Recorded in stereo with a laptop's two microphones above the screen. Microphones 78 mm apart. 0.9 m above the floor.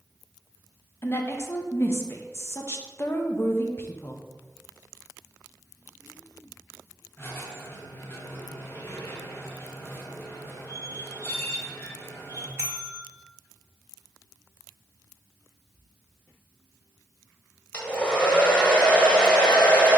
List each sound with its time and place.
1.0 s a woman speaking: 35° left (ahead or behind), 0.6 m
7.2 s a squeak: 35° left (ahead or behind), 0.6 m
12.6 s a bell: 35° right (ahead or behind), 0.5 m
17.7 s a hair dryer: 15° left (ahead or behind), 1.1 m